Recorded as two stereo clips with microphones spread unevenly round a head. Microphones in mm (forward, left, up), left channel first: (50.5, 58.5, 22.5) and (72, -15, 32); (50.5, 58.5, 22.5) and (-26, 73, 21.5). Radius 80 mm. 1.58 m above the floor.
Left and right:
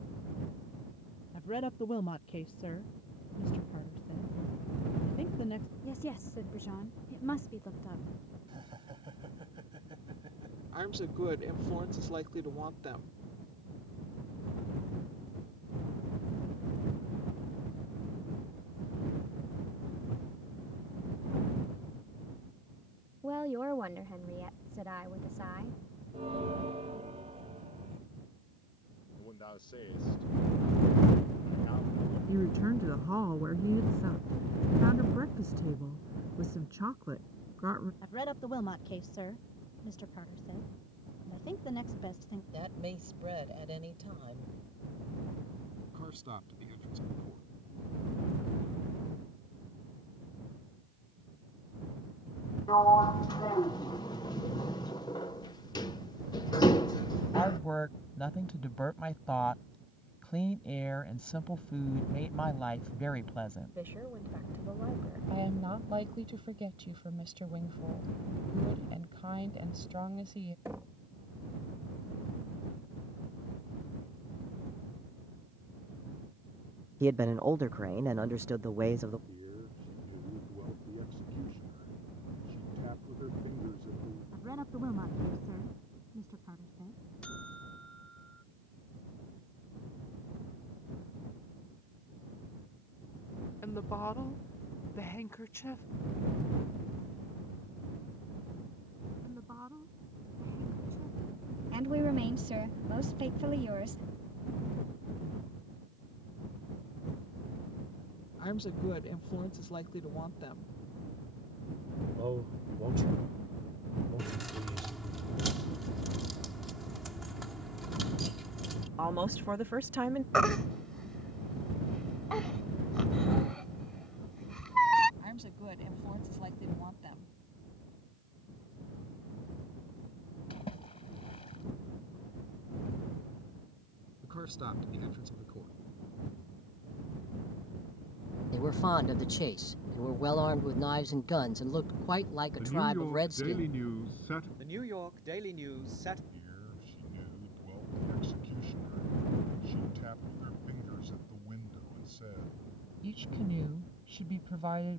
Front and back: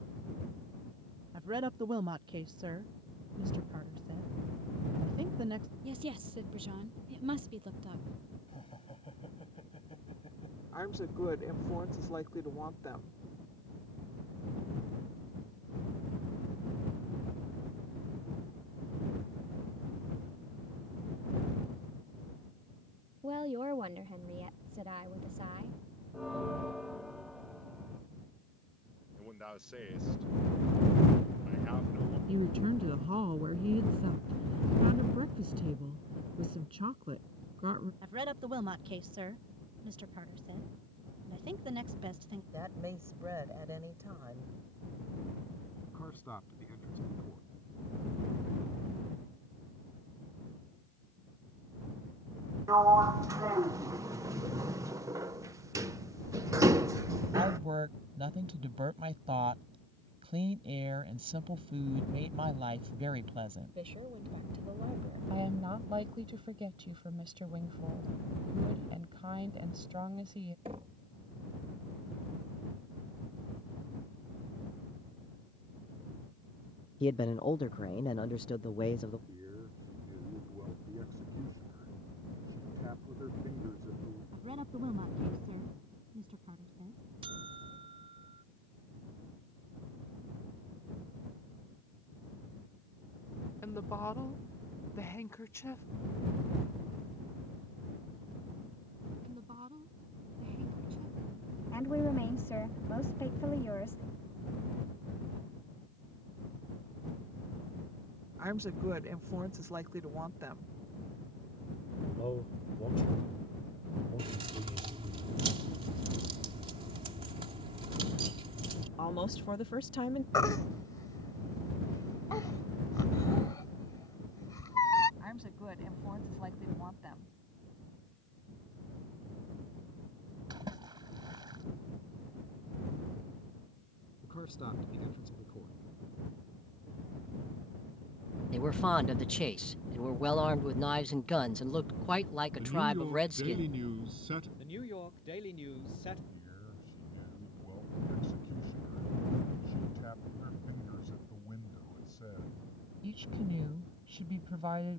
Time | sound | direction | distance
1.3 | a woman speaking | 150° left | ?
5.8 | a woman speaking | straight behind | ?
8.5 | laughter | 60° right | ?
10.7 | a woman speaking | 80° right | ?
23.2 | a woman speaking | 145° right | ?
26.1 | a bell | 100° right | ?
29.2 | a man speaking | 90° left | ?
32.3 | a woman speaking | 145° right | ?
38.0 | a woman speaking | 165° left | ?
42.5 | a woman speaking | 115° right | ?
45.9 | a man speaking | 90° right | ?
52.7 | a sliding door | 150° left | ?
57.3 | a woman speaking | 170° right | ?
63.8 | a woman speaking | 150° right | ?
65.3 | a woman speaking | 130° right | ?
70.7 | knocking | 145° right | ?
77.0 | a man speaking | 20° right | ?
79.3 | a man speaking | 125° right | ?
84.3 | a woman speaking | 145° right | ?
87.2 | a buzzer | 170° right | ?
93.6 | a woman speaking | 45° left | ?
99.2 | a woman speaking | 145° right | ?
101.7 | a woman speaking | 85° right | ?
108.4 | a woman speaking | 115° left | ?
112.2 | a man speaking | 55° right | ?
114.2 | keys jangling | 160° right | ?
119.0 | a woman speaking | 10° right | ?
120.3 | a baby crying | 20° left | ?
125.2 | a woman speaking | 105° right | ?
130.5 | a splash | 145° left | ?
134.2 | a man speaking | 60° right | ?
138.5 | a man speaking | 70° left | ?
142.6 | a man speaking | 175° right | ?
144.6 | a man speaking | 30° right | ?
146.3 | a man speaking | 75° right | ?
153.0 | a woman speaking | 130° right | ?